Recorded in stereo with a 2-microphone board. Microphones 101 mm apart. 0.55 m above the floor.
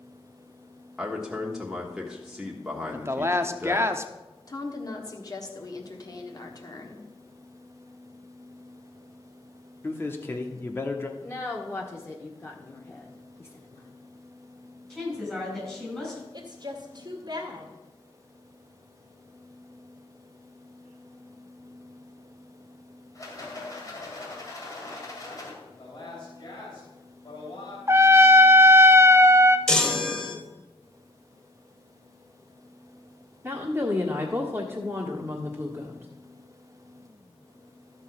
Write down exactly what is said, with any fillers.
I returned to my fixed seat behind At the, the last gasp. Tom did not suggest that we entertain in our turn. Truth is, Kitty, you better drink. Now what is it you've got in your head? He said it loud. Chances are that she must... It's just too bad. The last gasp for the lot. Mountain Billy and I both like to wander among the blue gums.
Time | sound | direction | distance
1.0 | a man speaking | 5° right (ahead or behind) | 1.2 m
2.9 | a woman speaking | 25° right (ahead or behind) | 0.7 m
4.5 | a woman speaking | 40° left (ahead or behind) | 1.5 m
9.8 | a man speaking | 20° left (ahead or behind) | 1.0 m
11.2 | a woman speaking | 25° left (ahead or behind) | 1.2 m
14.9 | a woman speaking | 10° left (ahead or behind) | 5 m
16.3 | a woman speaking | 45° right (ahead or behind) | 1.8 m
23.1 | a rattle | 35° left (ahead or behind) | 2.5 m
25.6 | a woman speaking | 55° left (ahead or behind) | 3 m
27.9 | a trumpet | 30° right (ahead or behind) | 0.7 m
29.7 | a chime | 10° left (ahead or behind) | 1.4 m
33.4 | a woman speaking | 20° right (ahead or behind) | 1.6 m